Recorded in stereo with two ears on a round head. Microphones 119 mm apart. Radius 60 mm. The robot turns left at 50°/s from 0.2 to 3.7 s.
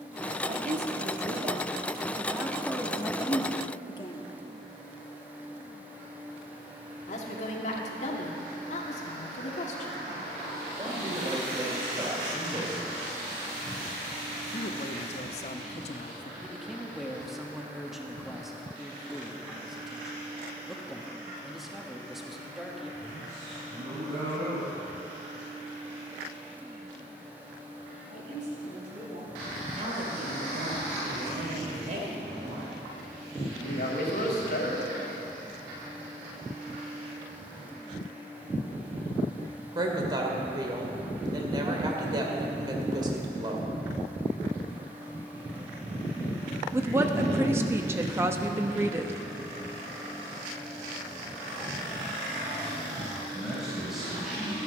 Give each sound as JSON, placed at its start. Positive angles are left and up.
{"t": 0.5, "sound": "a woman speaking", "azimuth_deg": -65, "distance_m": 1.2}
{"t": 7.1, "sound": "a woman speaking", "side_deg": 55, "distance_m": 1.9}
{"t": 10.8, "sound": "a man speaking", "side_deg": -35, "distance_m": 4.0}
{"t": 14.5, "sound": "a man speaking", "side_deg": 50, "distance_m": 0.7}
{"t": 16.4, "sound": "a man speaking", "side_deg": 0, "distance_m": 1.1}
{"t": 23.0, "sound": "a man speaking", "side_deg": -30, "distance_m": 4.0}
{"t": 28.1, "sound": "a woman speaking", "side_deg": -60, "distance_m": 4.5}
{"t": 29.7, "sound": "a man speaking", "side_deg": -60, "distance_m": 3.0}
{"t": 33.5, "sound": "a man speaking", "side_deg": 80, "distance_m": 3.0}
{"t": 39.8, "sound": "a woman speaking", "side_deg": -35, "distance_m": 2.0}
{"t": 46.7, "sound": "a woman speaking", "side_deg": -20, "distance_m": 0.7}
{"t": 53.3, "sound": "a man speaking", "side_deg": 0, "distance_m": 3.5}